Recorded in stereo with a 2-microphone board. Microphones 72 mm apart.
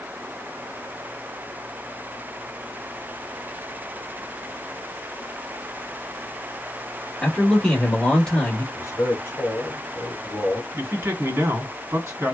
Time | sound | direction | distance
7.2 | a man speaking | 15° left (ahead or behind) | 1.0 m
8.7 | a man speaking | 35° left (ahead or behind) | 1.2 m
10.7 | a man speaking | 35° right (ahead or behind) | 1.8 m